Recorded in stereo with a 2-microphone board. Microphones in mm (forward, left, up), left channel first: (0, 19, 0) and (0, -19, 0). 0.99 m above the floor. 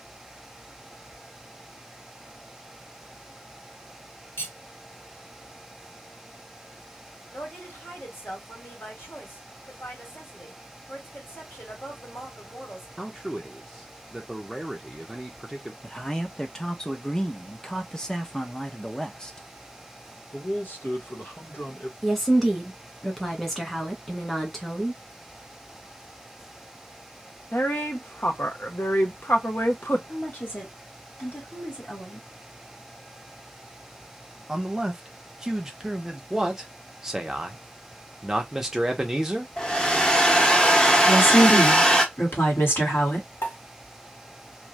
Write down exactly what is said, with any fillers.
Nor did it hide itself from me by choice, but by necessity, for its conception above the moth of mortals. How true it is that the rarity of any particular... But high up their tops were green and caught the saffron light of the west. The wall stood for the humdrum... Yes, indeed, replied Mister Howard in an odd tone. Very proper, very proper way of put... How much is it, and to whom is it owing? On the left, huge pyramid... What? Say I. Not Mister Ebenezer? Yes, indeed, replied Mister Howard.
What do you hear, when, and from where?
4.4 s cutlery clinking: 85° left, 1.8 m
7.3 s a woman speaking: 65° left (ahead or behind), 1.8 m
13.0 s a man speaking: centre (ahead or behind), 0.6 m
15.8 s a man speaking: 20° left (ahead or behind), 0.7 m
20.3 s a man speaking: 60° left (ahead or behind), 1.2 m
22.0 s a woman speaking: 5° left (ahead or behind), 1.3 m
27.5 s a woman speaking: 75° left (ahead or behind), 0.8 m
30.1 s a woman speaking: 50° left (ahead or behind), 1.6 m
34.5 s a man speaking: 15° right (ahead or behind), 0.8 m
36.3 s a man speaking: 10° right (ahead or behind), 0.8 m
39.6 s a hair dryer: 20° left (ahead or behind), 0.7 m
41.0 s a woman speaking: 75° left (ahead or behind), 1.7 m
43.4 s a pop: 65° left (ahead or behind), 1.6 m